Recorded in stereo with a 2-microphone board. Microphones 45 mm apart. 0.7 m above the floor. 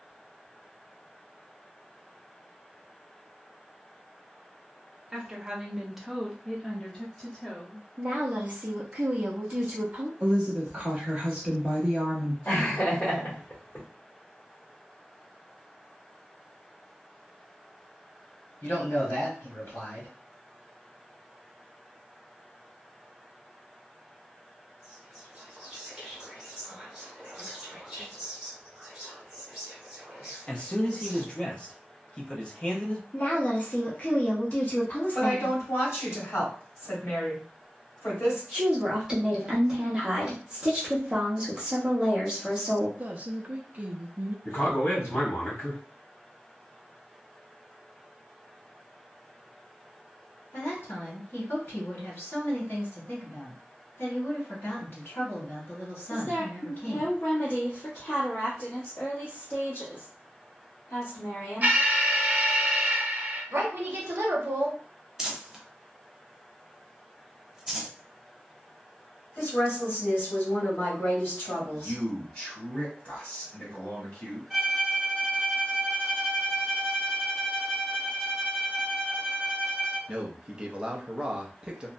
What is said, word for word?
After having been towed, it undertook to tow. Now let us see what Kuya will do to oppose. Elizabeth caught her husband by the arm and You don't know that, he replied. As soon as he was dressed, he put his hand in his... Now let us see what Kuya will do to oppose them. But I don't want you to help, said Mary. For this... Shoes were often made of untanned hide, stitched with thongs with several layers for a sole. Thus, in a great game with me. Chicago Ed's my moniker. By that time, he hoped he would have so many things to think about that he would have forgotten to trouble about the little son who never came. Is there no remedy for cataract in its early stages? Asked Marian. Right when you get to Liverpool. This restlessness was one of my greatest troubles. You tricked us into going on the queue. No, he gave a loud hurrah, picked up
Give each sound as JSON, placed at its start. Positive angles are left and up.
{"t": 5.1, "sound": "a woman speaking", "side_deg": -15, "distance_m": 0.7}
{"t": 8.0, "sound": "a woman speaking", "side_deg": -35, "distance_m": 0.6}
{"t": 10.2, "sound": "a woman speaking", "side_deg": -30, "distance_m": 1.3}
{"t": 12.4, "sound": "laughter", "side_deg": 35, "distance_m": 1.3}
{"t": 18.6, "sound": "a man speaking", "side_deg": 70, "distance_m": 1.4}
{"t": 24.8, "sound": "whispering", "side_deg": -20, "distance_m": 1.0}
{"t": 30.5, "sound": "a man speaking", "side_deg": 25, "distance_m": 0.7}
{"t": 33.1, "sound": "a woman speaking", "side_deg": 40, "distance_m": 0.7}
{"t": 35.1, "sound": "a woman speaking", "side_deg": 70, "distance_m": 1.5}
{"t": 38.5, "sound": "a woman speaking", "side_deg": -20, "distance_m": 0.9}
{"t": 43.0, "sound": "a woman speaking", "side_deg": -40, "distance_m": 0.5}
{"t": 44.5, "sound": "a man speaking", "side_deg": 70, "distance_m": 1.5}
{"t": 50.5, "sound": "a woman speaking", "side_deg": 60, "distance_m": 1.7}
{"t": 56.1, "sound": "a woman speaking", "side_deg": 45, "distance_m": 1.1}
{"t": 61.6, "sound": "an alarm", "side_deg": -40, "distance_m": 0.9}
{"t": 63.5, "sound": "a woman speaking", "side_deg": -60, "distance_m": 1.0}
{"t": 65.2, "sound": "crumpling", "side_deg": -10, "distance_m": 0.8}
{"t": 69.4, "sound": "a woman speaking", "side_deg": 50, "distance_m": 1.7}
{"t": 71.7, "sound": "a man speaking", "side_deg": 30, "distance_m": 1.7}
{"t": 74.5, "sound": "a violin", "side_deg": -5, "distance_m": 1.2}
{"t": 80.1, "sound": "a man speaking", "side_deg": -20, "distance_m": 0.5}